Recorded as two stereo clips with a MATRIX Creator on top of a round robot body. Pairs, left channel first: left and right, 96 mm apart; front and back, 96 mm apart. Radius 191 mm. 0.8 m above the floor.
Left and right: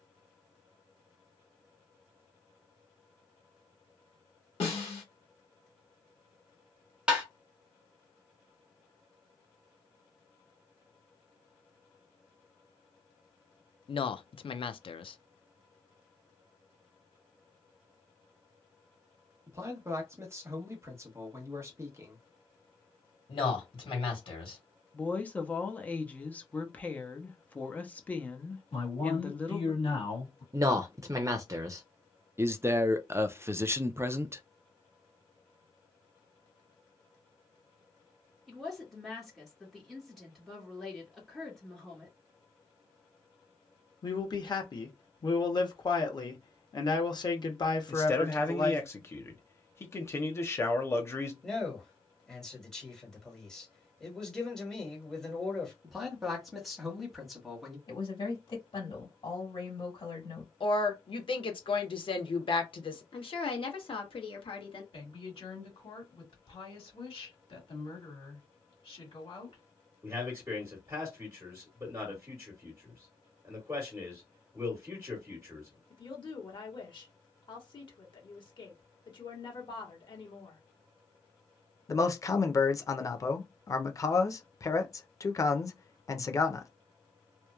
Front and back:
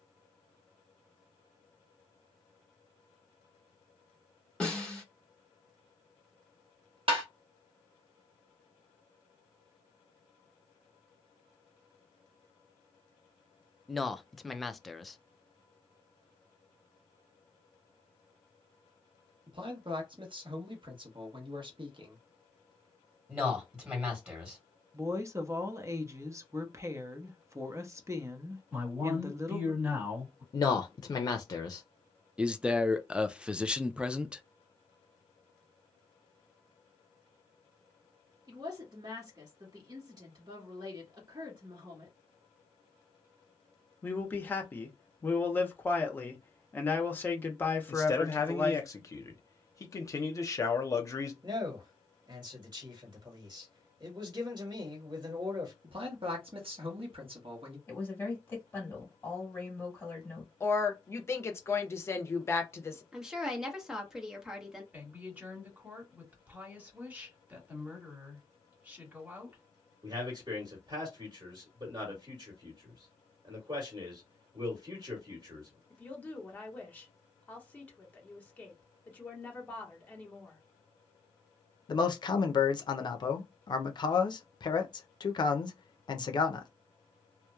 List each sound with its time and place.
4.6 s a snare drum: 80° left, 1.3 m
7.1 s tapping: 170° right, 1.2 m
13.9 s a man speaking: 90° left, 0.5 m
19.5 s a man speaking: 150° right, 0.9 m
23.3 s a man speaking: 105° left, 1.9 m
24.9 s a woman speaking: 150° left, 0.8 m
28.7 s a man speaking: 110° left, 1.8 m
30.5 s a man speaking: 40° right, 0.5 m
32.4 s a man speaking: 110° right, 0.5 m
38.5 s a woman speaking: straight behind, 1.2 m
44.0 s a man speaking: 65° left, 1.0 m
47.9 s a man speaking: 40° left, 1.0 m
51.4 s a man speaking: 175° left, 1.4 m
55.8 s a man speaking: straight behind, 1.3 m
57.9 s a woman speaking: 65° left, 1.6 m
60.6 s a woman speaking: 65° left, 0.9 m
63.1 s a woman speaking: 100° left, 1.1 m
64.9 s a woman speaking: 110° left, 1.8 m
70.0 s a man speaking: 155° right, 1.4 m
75.9 s a woman speaking: 70° left, 1.4 m
81.9 s a man speaking: 35° left, 0.6 m